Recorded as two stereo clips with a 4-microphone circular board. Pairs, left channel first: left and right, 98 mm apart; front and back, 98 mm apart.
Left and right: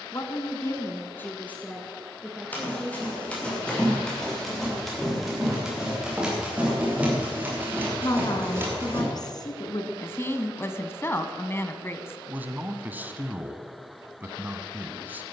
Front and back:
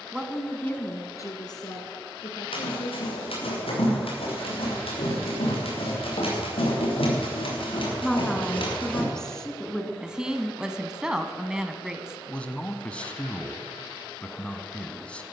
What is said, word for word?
What will you give me? Judy said. If I could use my Not I. Perhaps if it would. As he was himself a man of grace. Was an office still, but not his.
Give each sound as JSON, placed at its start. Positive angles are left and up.
{"t": 0.1, "sound": "a woman speaking", "azimuth_deg": 100, "distance_m": 1.3}
{"t": 2.5, "sound": "running footsteps", "azimuth_deg": 20, "distance_m": 6.5}
{"t": 8.0, "sound": "a woman speaking", "azimuth_deg": 80, "distance_m": 1.8}
{"t": 10.0, "sound": "a woman speaking", "azimuth_deg": 110, "distance_m": 1.1}
{"t": 12.3, "sound": "a man speaking", "azimuth_deg": -55, "distance_m": 1.2}